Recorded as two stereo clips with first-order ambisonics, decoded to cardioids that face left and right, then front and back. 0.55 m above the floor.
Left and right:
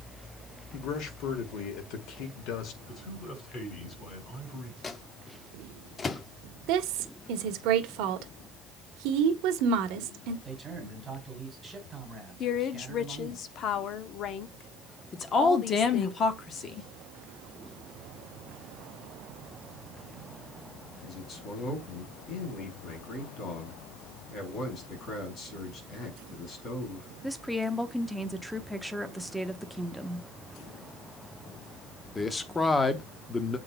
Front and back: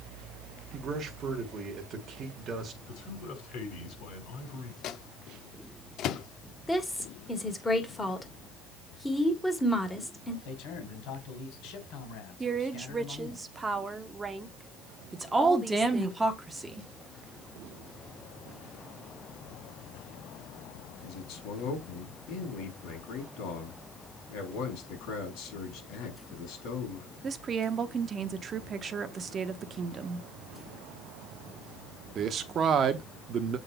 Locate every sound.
0.7 s a man speaking: 120° left, 1.5 m
2.9 s a man speaking: 30° left, 5.5 m
4.8 s a microwave: 25° left, 0.5 m
6.7 s a woman speaking: 80° right, 1.5 m
10.4 s a man speaking: 15° right, 2.5 m
12.4 s a woman speaking: 115° left, 0.8 m
15.1 s a woman speaking: 115° left, 0.9 m
21.0 s a man speaking: 30° left, 4 m
27.2 s a woman speaking: straight behind, 0.6 m
32.1 s a man speaking: 160° left, 0.7 m